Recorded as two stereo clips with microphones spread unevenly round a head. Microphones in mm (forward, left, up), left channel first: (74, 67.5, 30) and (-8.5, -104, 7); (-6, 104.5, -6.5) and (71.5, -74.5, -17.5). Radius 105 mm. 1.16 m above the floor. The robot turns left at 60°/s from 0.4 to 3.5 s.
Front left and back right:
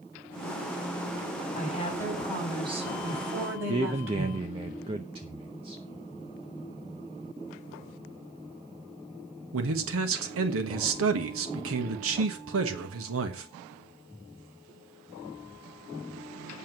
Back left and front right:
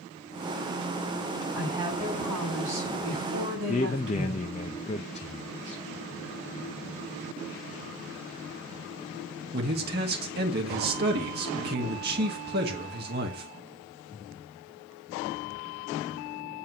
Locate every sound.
1.6 s a woman speaking: 20° left, 6.5 m; by 4.5 s 100° right, 6.5 m
3.7 s a man speaking: 175° left, 0.6 m
9.5 s a man speaking: 115° right, 1.3 m